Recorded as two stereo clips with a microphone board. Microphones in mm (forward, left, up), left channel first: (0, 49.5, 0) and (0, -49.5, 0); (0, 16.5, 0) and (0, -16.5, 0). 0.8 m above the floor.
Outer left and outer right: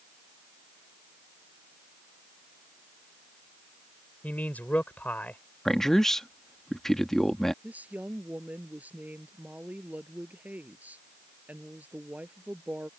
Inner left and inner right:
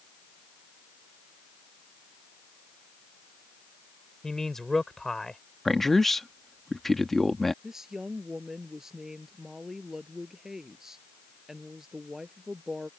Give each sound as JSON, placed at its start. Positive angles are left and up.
{"t": 4.2, "sound": "a man speaking", "side_deg": 15}
{"t": 5.7, "sound": "a man speaking", "side_deg": 5}
{"t": 7.6, "sound": "a woman speaking", "side_deg": -15}